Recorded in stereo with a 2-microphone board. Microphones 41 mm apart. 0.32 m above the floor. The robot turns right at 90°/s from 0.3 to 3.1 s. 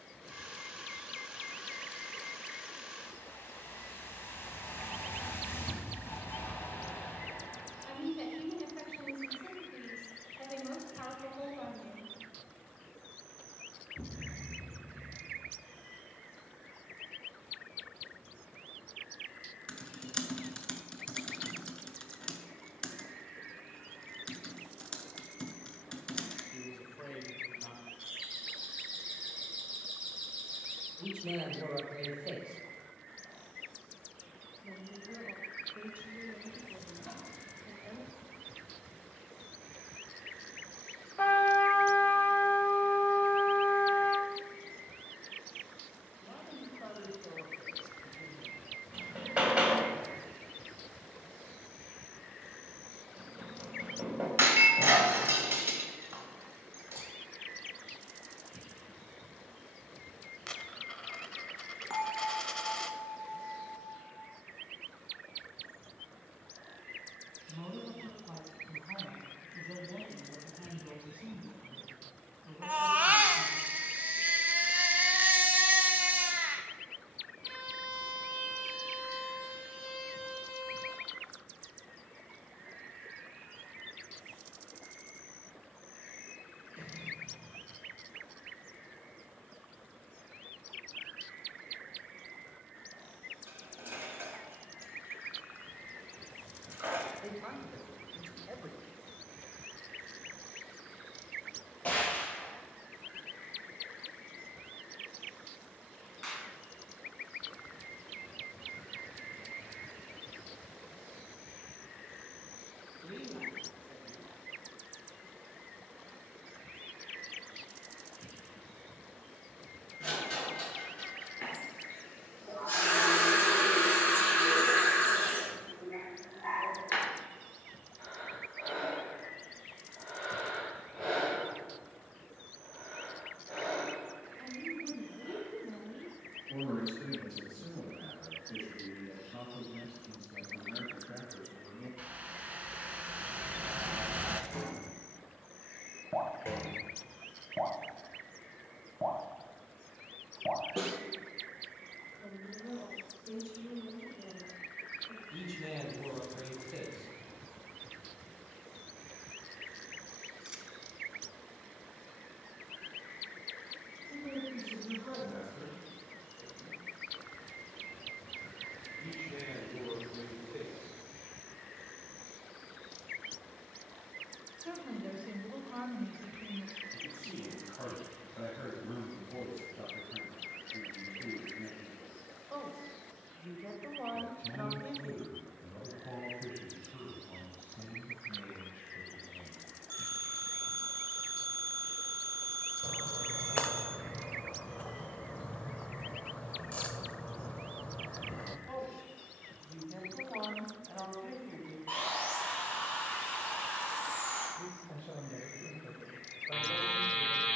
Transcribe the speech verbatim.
Each man wore a face. The figure of patriarchy was enough. What else? Why do you call it your face? Continue. Motive of the flight from home is evidently what behind Dorothy seeing you one day. A restless absence of They contradicted into everything. Greenland, said you. And you wouldn't leave him, Ellie. Former experience in a similar matter appears to be that Chaco's Mexicans like the American trappers were no The mirror of patriarchy was Each man wore a brave face. You made a piece of your bread, master, said you. Each man wore a brave face. Certainly there seemed little harmony between the two. I could see and heard, but I heard murmur of voice at Doctor Turner, and intrigue met equals. Both. You get the one, and I'll give you. Later, another fauna fishes occurred upon the same narrow strip of land. Both. You get the one, and I'll give you the... This I shall endeavor to interpret by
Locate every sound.
3.0 s a whoosh: 65° left (ahead or behind), 1.2 m
7.9 s a woman speaking: 25° left (ahead or behind), 1.6 m
14.0 s a thud: 5° right (ahead or behind), 3 m
19.7 s typing on a keyboard: 20° left (ahead or behind), 0.7 m
26.5 s a man speaking: 20° left (ahead or behind), 1.0 m
28.0 s a doorbell: 20° right (ahead or behind), 2 m
31.0 s a man speaking: 20° right (ahead or behind), 1.5 m
34.6 s a woman speaking: 35° right (ahead or behind), 1.2 m
37.0 s a splash: 25° left (ahead or behind), 2 m
41.2 s a trumpet: 45° left (ahead or behind), 0.5 m
46.2 s a woman speaking: 25° left (ahead or behind), 1.5 m
48.9 s hammering: 25° right (ahead or behind), 1.5 m
54.4 s breaking glass: 65° right (ahead or behind), 1.4 m
60.5 s a dropped coin: 15° left (ahead or behind), 0.6 m
61.9 s a bell: 10° right (ahead or behind), 1.2 m
67.5 s a woman speaking: 40° right (ahead or behind), 2.0 m
72.6 s a baby crying: 40° right (ahead or behind), 0.7 m
77.4 s a violin: 25° right (ahead or behind), 1.9 m
86.8 s an explosion: 40° right (ahead or behind), 2.5 m
93.5 s cutlery clinking: 55° right (ahead or behind), 1.2 m
97.2 s a man speaking: 25° right (ahead or behind), 1.0 m
101.8 s a gunshot: 30° left (ahead or behind), 3.5 m
106.2 s a clap: 10° left (ahead or behind), 2.5 m
113.0 s a man speaking: 35° left (ahead or behind), 4 m
120.0 s a rattle: 20° left (ahead or behind), 4.5 m
121.4 s a running tap: 50° left (ahead or behind), 3.5 m
128.0 s breathing: 10° left (ahead or behind), 4 m
134.4 s a woman speaking: 5° left (ahead or behind), 2 m
136.5 s a man speaking: centre (ahead or behind), 2.5 m
142.0 s a whoosh: 40° right (ahead or behind), 0.7 m
144.5 s a door slam: 70° left (ahead or behind), 3 m
146.1 s dripping: 5° right (ahead or behind), 1.2 m
150.8 s a snare drum: 5° left (ahead or behind), 2 m
152.2 s a woman speaking: 5° right (ahead or behind), 4.5 m
155.3 s a man speaking: 5° left (ahead or behind), 2 m
160.4 s a dropped coin: 20° right (ahead or behind), 0.7 m
164.1 s a man speaking: 10° right (ahead or behind), 2 m
169.0 s a man speaking: 40° left (ahead or behind), 3.5 m
174.6 s a woman speaking: 25° right (ahead or behind), 0.9 m
176.9 s a man speaking: 50° left (ahead or behind), 2 m
182.5 s a woman speaking: 15° right (ahead or behind), 1.0 m
184.1 s a man speaking: 50° left (ahead or behind), 4 m
189.9 s a phone ringing: 60° left (ahead or behind), 3.5 m
192.8 s a splash: 35° left (ahead or behind), 0.7 m
198.7 s a woman speaking: 15° left (ahead or behind), 2.0 m
201.9 s sawing: 45° left (ahead or behind), 4 m
204.6 s a man speaking: 40° left (ahead or behind), 1.2 m
206.5 s a buzzer: 20° left (ahead or behind), 0.7 m